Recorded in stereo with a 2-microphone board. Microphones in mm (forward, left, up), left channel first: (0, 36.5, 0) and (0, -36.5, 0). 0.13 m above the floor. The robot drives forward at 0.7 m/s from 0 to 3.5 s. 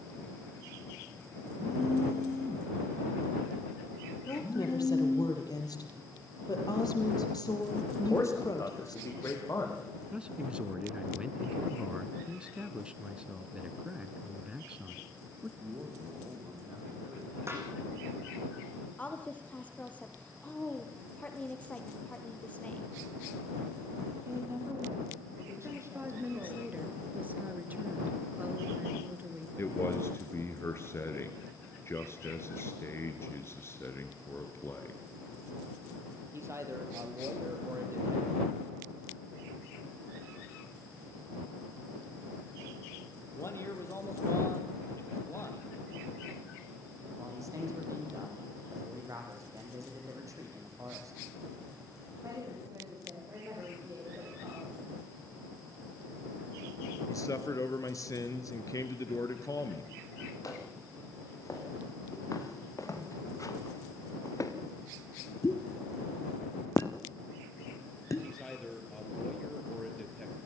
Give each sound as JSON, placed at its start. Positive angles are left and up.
{"t": 1.6, "sound": "a phone buzzing", "side_deg": 35, "distance_m": 7.0}
{"t": 4.3, "sound": "a woman speaking", "side_deg": 65, "distance_m": 4.5}
{"t": 8.1, "sound": "a man speaking", "side_deg": 40, "distance_m": 6.0}
{"t": 10.1, "sound": "a man speaking", "side_deg": -15, "distance_m": 1.1}
{"t": 15.6, "sound": "a man speaking", "side_deg": -60, "distance_m": 6.0}
{"t": 17.5, "sound": "a snare drum", "side_deg": -35, "distance_m": 5.5}
{"t": 19.0, "sound": "a woman speaking", "side_deg": 20, "distance_m": 3.5}
{"t": 24.2, "sound": "a woman speaking", "side_deg": -40, "distance_m": 4.5}
{"t": 25.6, "sound": "a woman speaking", "side_deg": -25, "distance_m": 2.5}
{"t": 29.6, "sound": "a man speaking", "side_deg": 35, "distance_m": 1.8}
{"t": 36.3, "sound": "a man speaking", "side_deg": -40, "distance_m": 3.5}
{"t": 43.3, "sound": "a man speaking", "side_deg": 35, "distance_m": 3.5}
{"t": 47.2, "sound": "a man speaking", "side_deg": -50, "distance_m": 6.0}
{"t": 52.2, "sound": "a woman speaking", "side_deg": -45, "distance_m": 9.0}
{"t": 57.1, "sound": "a man speaking", "side_deg": 50, "distance_m": 1.9}
{"t": 60.4, "sound": "footsteps", "side_deg": 50, "distance_m": 8.0}
{"t": 65.4, "sound": "a pop", "side_deg": 45, "distance_m": 2.0}
{"t": 68.2, "sound": "a man speaking", "side_deg": 5, "distance_m": 2.5}